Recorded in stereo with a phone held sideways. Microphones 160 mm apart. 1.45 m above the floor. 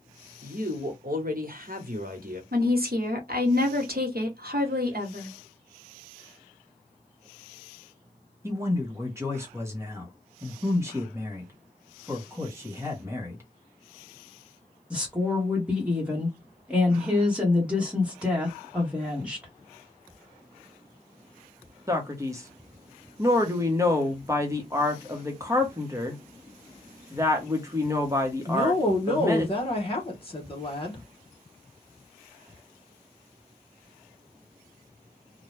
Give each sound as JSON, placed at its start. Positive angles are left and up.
{"t": 0.4, "sound": "a woman speaking", "side_deg": -60, "distance_m": 1.0}
{"t": 2.5, "sound": "a woman speaking", "side_deg": -70, "distance_m": 1.0}
{"t": 8.4, "sound": "a man speaking", "side_deg": -15, "distance_m": 1.4}
{"t": 14.9, "sound": "a woman speaking", "side_deg": -5, "distance_m": 1.2}
{"t": 21.9, "sound": "a man speaking", "side_deg": -20, "distance_m": 1.0}
{"t": 28.5, "sound": "a woman speaking", "side_deg": 35, "distance_m": 1.0}